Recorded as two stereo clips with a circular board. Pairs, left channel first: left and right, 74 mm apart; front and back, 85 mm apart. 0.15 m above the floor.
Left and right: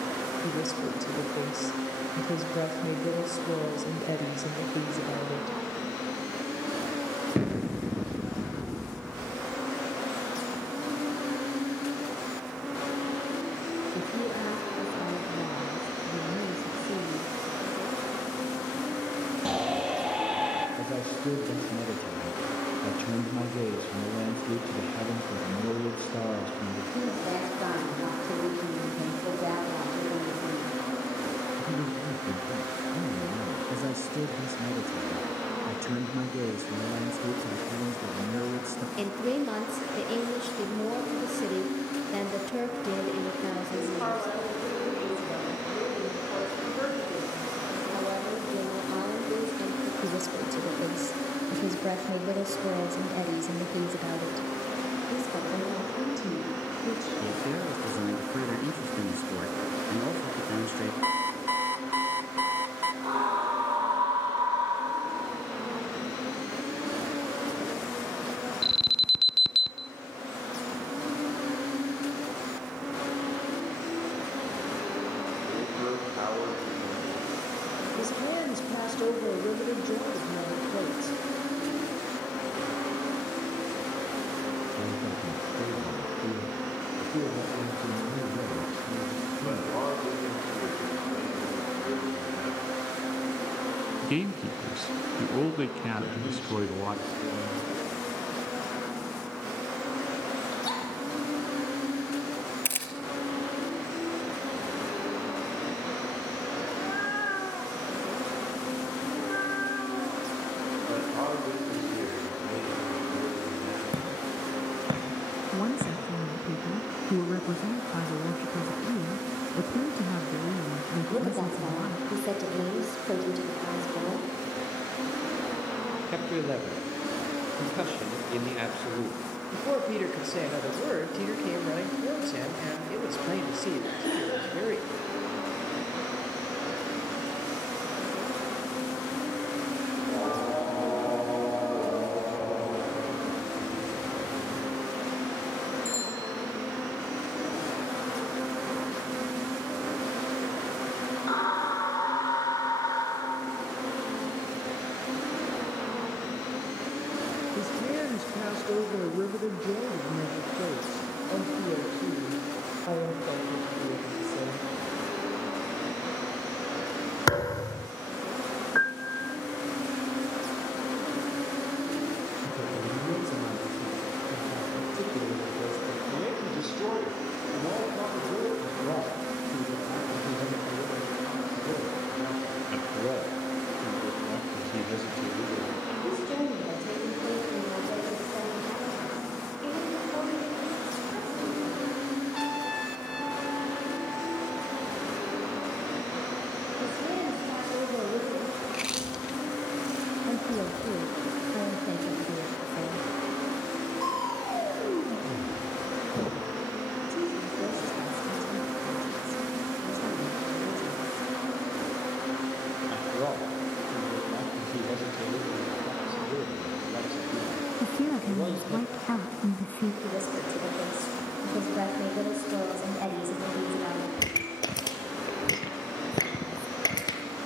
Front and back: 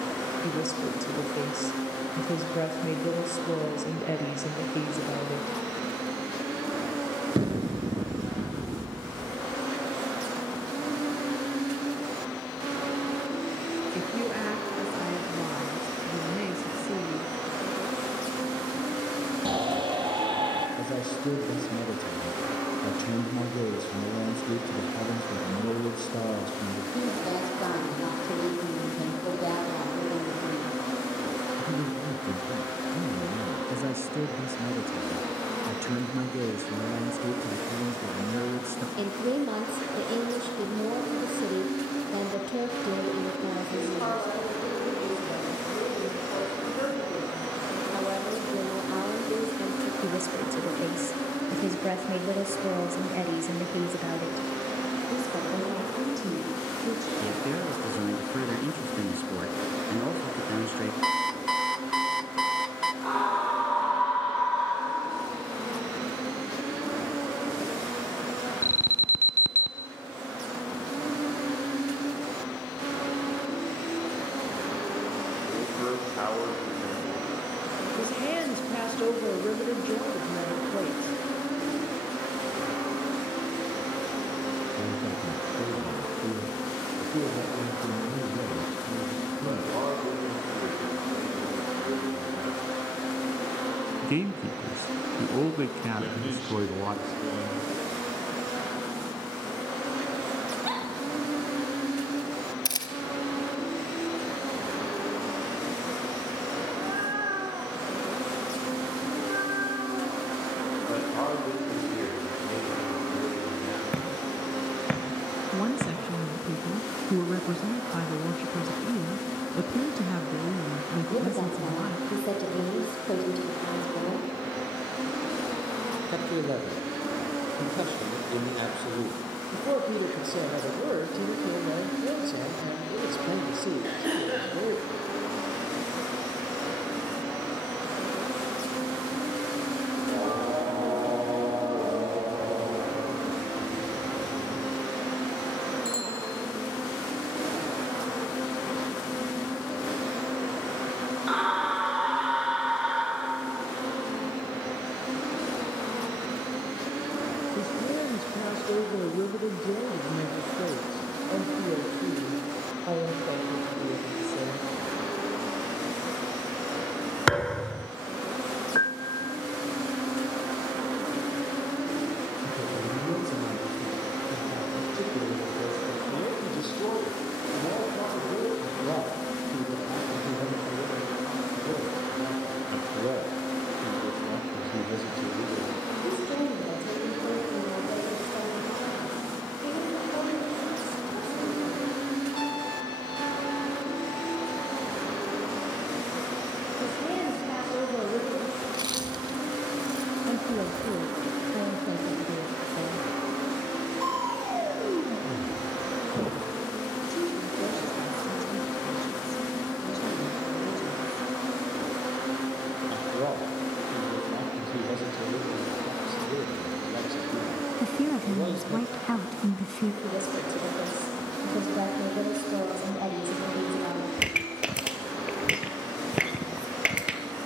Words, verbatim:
he whispered to the face, and his breath made little swirls and eddies in the haze about it. If you act as I advise, you may succeed. As I stood thus meditating, I turned my gaze from the landscape to the heavens with a myriad stars from the Who's that gone not to leave me and pull down on As I stood thus meditating, I turned my gaze from the landscape to the heavens with a myriad stars. In three months, the English did more in the city than the Turk did in a thousand years. However, General Allenby's and he whispered to the face, and his breath made little swirls and eddies in the haze about it. This weapon had eighteen, which the affair is designed to further interest in the sport and also to demonstrate. His hands passed over a riveted joint of metal plates. Gamekeepers, the old big cat that destroyed a lot. One section of the people, who were represented by the worshippers of Ea, appeared to have believed with Look at that fellow, he said to Eve, pointing to the hospital. Chapter eleven. Concussion in the Absolute. Before Peter could say another word, Teeter came running towards him, and it was plain to see that Peter was very... over a riveted joint of metal plates. And here, too, I am thankful to be able to say. Particularly because the Yankee destroyed it. And all probability is right. He was actually having a little bit of threat. He hesitated. This story had taken place in the wiped out in the sheep. He whispered to the face, and his breath made little swirls and eddies in the haze about it.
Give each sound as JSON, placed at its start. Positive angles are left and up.
{"t": 0.4, "sound": "a woman speaking", "azimuth_deg": 55, "distance_m": 3.5}
{"t": 7.4, "sound": "an explosion", "azimuth_deg": -160, "distance_m": 0.6}
{"t": 13.9, "sound": "a woman speaking", "azimuth_deg": 95, "distance_m": 2.5}
{"t": 19.4, "sound": "a shout", "azimuth_deg": -170, "distance_m": 5.0}
{"t": 20.8, "sound": "a man speaking", "azimuth_deg": 20, "distance_m": 3.5}
{"t": 26.9, "sound": "a woman speaking", "azimuth_deg": -40, "distance_m": 7.0}
{"t": 31.6, "sound": "a man speaking", "azimuth_deg": -175, "distance_m": 2.5}
{"t": 33.7, "sound": "a man speaking", "azimuth_deg": -130, "distance_m": 1.7}
{"t": 39.0, "sound": "a woman speaking", "azimuth_deg": 175, "distance_m": 3.5}
{"t": 43.7, "sound": "a woman speaking", "azimuth_deg": 30, "distance_m": 9.0}
{"t": 47.9, "sound": "a woman speaking", "azimuth_deg": -110, "distance_m": 4.5}
{"t": 50.0, "sound": "a woman speaking", "azimuth_deg": -125, "distance_m": 3.0}
{"t": 55.1, "sound": "a woman speaking", "azimuth_deg": 135, "distance_m": 8.0}
{"t": 57.2, "sound": "a man speaking", "azimuth_deg": -130, "distance_m": 2.0}
{"t": 61.0, "sound": "an alarm clock", "azimuth_deg": -100, "distance_m": 0.7}
{"t": 63.0, "sound": "a scream", "azimuth_deg": -80, "distance_m": 6.5}
{"t": 68.6, "sound": "an alarm", "azimuth_deg": -175, "distance_m": 0.8}
{"t": 75.5, "sound": "a man speaking", "azimuth_deg": -85, "distance_m": 6.0}
{"t": 78.0, "sound": "a woman speaking", "azimuth_deg": 75, "distance_m": 3.5}
{"t": 84.8, "sound": "a man speaking", "azimuth_deg": -115, "distance_m": 3.5}
{"t": 89.4, "sound": "a man speaking", "azimuth_deg": 155, "distance_m": 8.0}
{"t": 94.0, "sound": "a man speaking", "azimuth_deg": -165, "distance_m": 1.2}
{"t": 96.0, "sound": "a man speaking", "azimuth_deg": 90, "distance_m": 6.5}
{"t": 100.5, "sound": "a giggle", "azimuth_deg": 115, "distance_m": 4.0}
{"t": 102.7, "sound": "a camera shutter", "azimuth_deg": 35, "distance_m": 2.5}
{"t": 106.6, "sound": "a cat meowing", "azimuth_deg": 145, "distance_m": 3.5}
{"t": 110.9, "sound": "a man speaking", "azimuth_deg": -60, "distance_m": 7.5}
{"t": 113.9, "sound": "hammering", "azimuth_deg": -75, "distance_m": 5.0}
{"t": 115.5, "sound": "a woman speaking", "azimuth_deg": 75, "distance_m": 1.2}
{"t": 121.1, "sound": "a woman speaking", "azimuth_deg": 0, "distance_m": 6.0}
{"t": 126.1, "sound": "a man speaking", "azimuth_deg": -165, "distance_m": 3.5}
{"t": 129.5, "sound": "a man speaking", "azimuth_deg": -175, "distance_m": 3.5}
{"t": 133.8, "sound": "throat clearing", "azimuth_deg": 110, "distance_m": 9.0}
{"t": 140.0, "sound": "singing", "azimuth_deg": 155, "distance_m": 7.0}
{"t": 145.8, "sound": "a bicycle bell", "azimuth_deg": 150, "distance_m": 6.5}
{"t": 151.3, "sound": "a scream", "azimuth_deg": 100, "distance_m": 1.9}
{"t": 157.6, "sound": "a woman speaking", "azimuth_deg": 0, "distance_m": 2.0}
{"t": 161.3, "sound": "a woman speaking", "azimuth_deg": 130, "distance_m": 5.5}
{"t": 167.3, "sound": "a thud", "azimuth_deg": 80, "distance_m": 0.8}
{"t": 168.8, "sound": "a piano", "azimuth_deg": 25, "distance_m": 0.7}
{"t": 172.4, "sound": "a man speaking", "azimuth_deg": 135, "distance_m": 6.5}
{"t": 176.1, "sound": "a woman speaking", "azimuth_deg": -10, "distance_m": 7.0}
{"t": 178.6, "sound": "a man speaking", "azimuth_deg": 70, "distance_m": 4.5}
{"t": 182.7, "sound": "a man speaking", "azimuth_deg": 170, "distance_m": 3.0}
{"t": 185.9, "sound": "a woman speaking", "azimuth_deg": 10, "distance_m": 9.0}
{"t": 192.3, "sound": "a trumpet", "azimuth_deg": -10, "distance_m": 6.0}
{"t": 196.8, "sound": "a woman speaking", "azimuth_deg": -85, "distance_m": 4.5}
{"t": 198.6, "sound": "chewing", "azimuth_deg": -170, "distance_m": 1.7}
{"t": 200.2, "sound": "a woman speaking", "azimuth_deg": 150, "distance_m": 1.8}
{"t": 204.0, "sound": "crushing", "azimuth_deg": 120, "distance_m": 3.5}
{"t": 207.0, "sound": "a woman speaking", "azimuth_deg": -40, "distance_m": 4.0}
{"t": 212.9, "sound": "a man speaking", "azimuth_deg": -160, "distance_m": 5.5}
{"t": 217.8, "sound": "a woman speaking", "azimuth_deg": 75, "distance_m": 1.2}
{"t": 220.0, "sound": "a woman speaking", "azimuth_deg": -150, "distance_m": 8.0}
{"t": 224.2, "sound": "a pop", "azimuth_deg": 105, "distance_m": 2.5}